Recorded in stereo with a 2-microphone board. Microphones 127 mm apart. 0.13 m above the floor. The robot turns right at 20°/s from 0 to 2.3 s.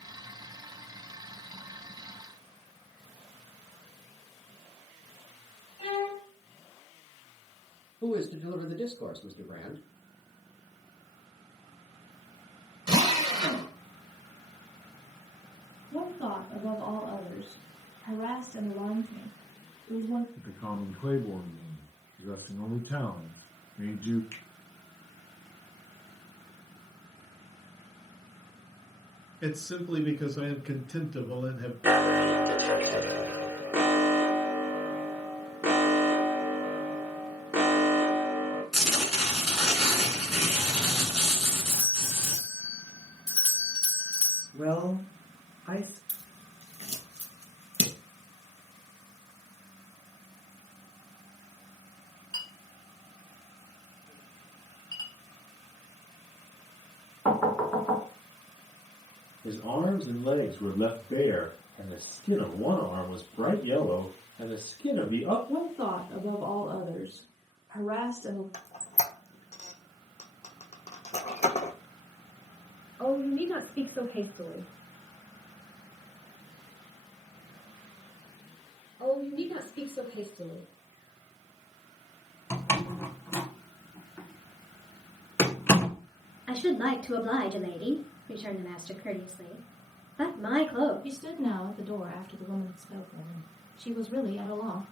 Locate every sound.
5.8 s a violin: 45° left (ahead or behind), 1.8 m
8.0 s a man speaking: 50° left (ahead or behind), 1.6 m
12.9 s a drill: 35° right (ahead or behind), 1.5 m
15.9 s a woman speaking: 25° left (ahead or behind), 2 m
20.4 s a man speaking: 15° left (ahead or behind), 1.3 m
24.3 s a finger snap: 20° left (ahead or behind), 0.9 m
29.4 s a man speaking: 5° right (ahead or behind), 1.4 m
31.8 s an alarm: 20° right (ahead or behind), 1.4 m
38.7 s tearing paper: centre (ahead or behind), 1.7 m
41.5 s a doorbell: 30° left (ahead or behind), 2.5 m
44.5 s a man speaking: 15° right (ahead or behind), 1.7 m
46.1 s scissors: 55° left (ahead or behind), 1.7 m
52.3 s a clink: 35° left (ahead or behind), 1.0 m
57.2 s knocking: 10° left (ahead or behind), 1.4 m
59.4 s a man speaking: 40° left (ahead or behind), 2 m
65.5 s a woman speaking: 25° right (ahead or behind), 1.4 m
68.5 s a squeak: 65° left (ahead or behind), 0.5 m
73.0 s a woman speaking: 10° left (ahead or behind), 1.1 m
79.0 s a woman speaking: 40° left (ahead or behind), 2.5 m
82.5 s a door slam: 20° left (ahead or behind), 0.8 m
86.5 s a woman speaking: 10° right (ahead or behind), 1.5 m
91.0 s a woman speaking: centre (ahead or behind), 1.0 m